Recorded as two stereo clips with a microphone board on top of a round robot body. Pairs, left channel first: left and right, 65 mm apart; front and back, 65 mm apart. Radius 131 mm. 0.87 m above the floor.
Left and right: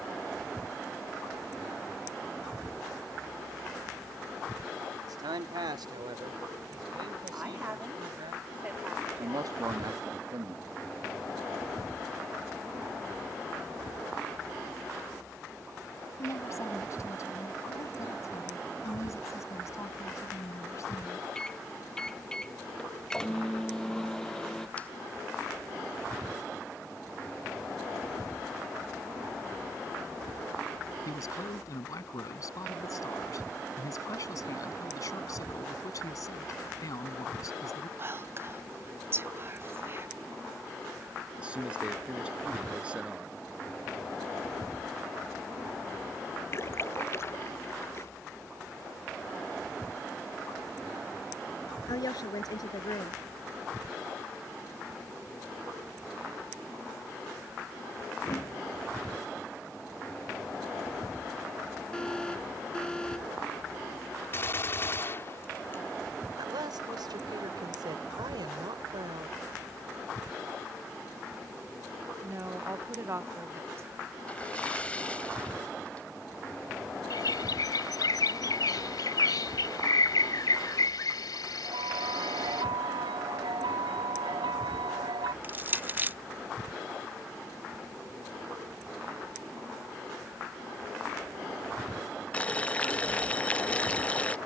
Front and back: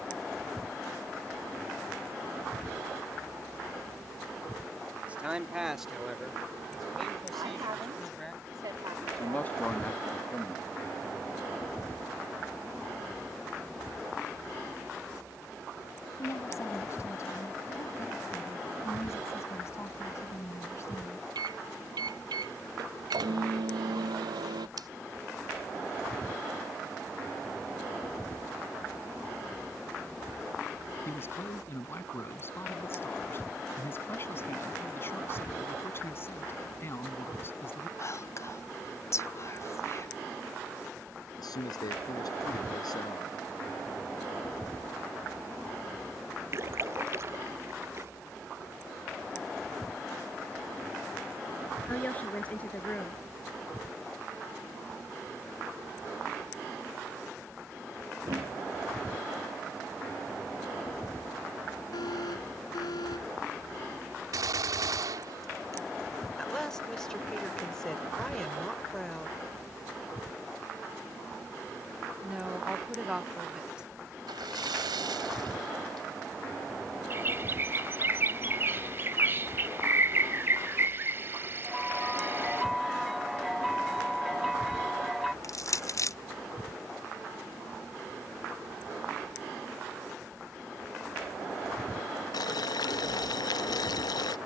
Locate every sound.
5.0 s a man speaking: 115° right; by 8.3 s 85° right
7.3 s a woman speaking: 160° right
9.2 s a man speaking: 65° right
16.2 s a woman speaking: 50° left
21.4 s a microwave: 170° left
24.8 s scissors: 160° left
31.1 s a man speaking: 55° left
38.0 s whispering: 40° right
41.4 s a man speaking: 15° right
46.5 s a splash: 135° left
51.9 s a woman speaking: 70° left
58.2 s a thud: 140° left
61.9 s an alarm: 15° left
64.3 s a gunshot: 145° left
66.4 s a woman speaking: 80° right
72.2 s a woman speaking: 110° right
74.3 s a splash: 165° left
77.1 s a bird: 120° left
81.7 s a bell: 95° right
85.4 s crushing: 30° right
92.3 s boiling: 20° left